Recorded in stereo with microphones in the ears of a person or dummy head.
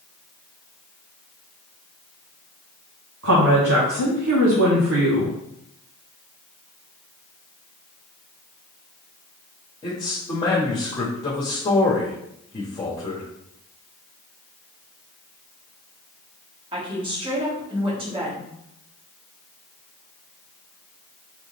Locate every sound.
3.2 s a woman speaking: 75° right (ahead or behind), 1.1 m
9.8 s a man speaking: 20° left (ahead or behind), 1.1 m
16.7 s a woman speaking: 25° right (ahead or behind), 1.8 m